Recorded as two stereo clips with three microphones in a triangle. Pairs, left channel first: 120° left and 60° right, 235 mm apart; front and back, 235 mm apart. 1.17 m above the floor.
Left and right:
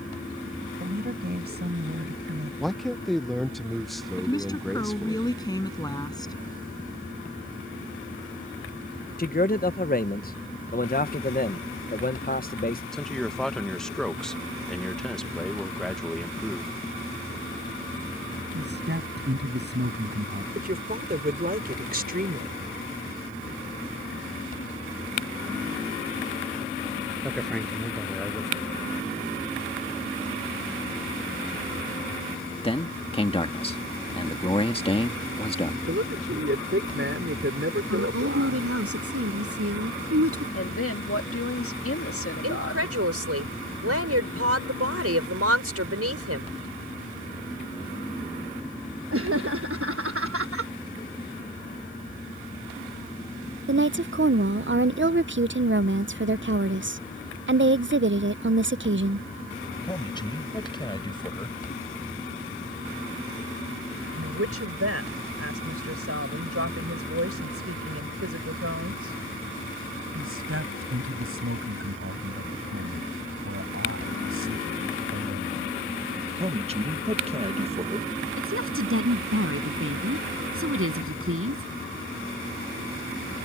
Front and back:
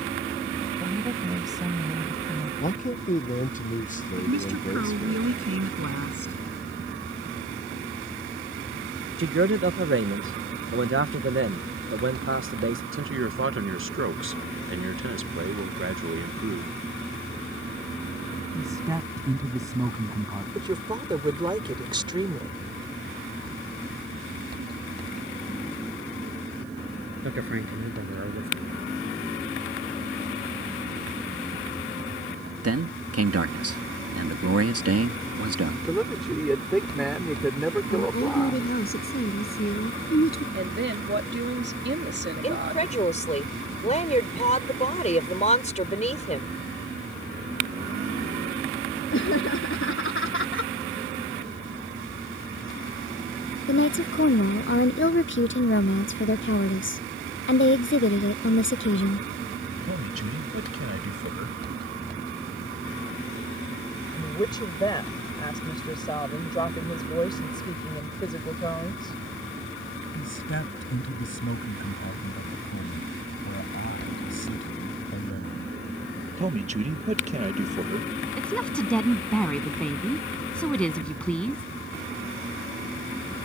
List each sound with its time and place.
0.8 s a woman speaking: 110° right; by 2.5 s 100° right
2.6 s a man speaking: 30° left
4.2 s a woman speaking: 165° right
9.2 s a man speaking: 165° left
12.9 s a man speaking: 155° right
18.5 s a man speaking: 105° right
20.6 s a woman speaking: 110° right
27.2 s a man speaking: 150° right
32.6 s a man speaking: 175° right
35.8 s a man speaking: 90° right
37.9 s a woman speaking: 50° right
40.5 s a woman speaking: 140° left
42.4 s a woman speaking: 60° right
49.1 s laughter: 35° right
53.7 s a woman speaking: 30° right
59.8 s a man speaking: 170° right
64.1 s a woman speaking: 70° right
70.2 s a man speaking: 35° right
76.4 s a man speaking: 120° right
78.4 s a woman speaking: 85° right